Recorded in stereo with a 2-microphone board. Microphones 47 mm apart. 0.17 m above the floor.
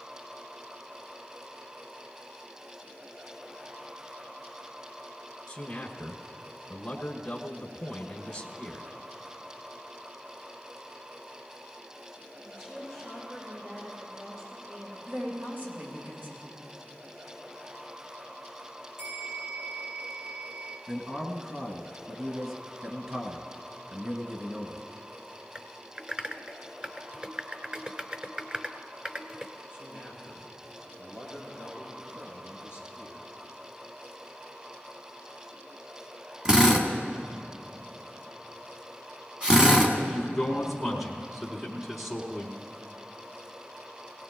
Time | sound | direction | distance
5.5 | a man speaking | 15° left (ahead or behind) | 1.3 m
12.4 | a woman speaking | 30° right (ahead or behind) | 3.5 m
15.1 | a woman speaking | 55° right (ahead or behind) | 4.5 m
19.0 | a bell | 85° right | 3 m
20.9 | a man speaking | 25° right (ahead or behind) | 1.8 m
25.6 | typing on a keyboard | 20° right (ahead or behind) | 0.7 m
29.7 | a man speaking | 45° right (ahead or behind) | 6 m
36.5 | a drill | 15° right (ahead or behind) | 1.5 m
40.1 | a man speaking | 5° right (ahead or behind) | 4 m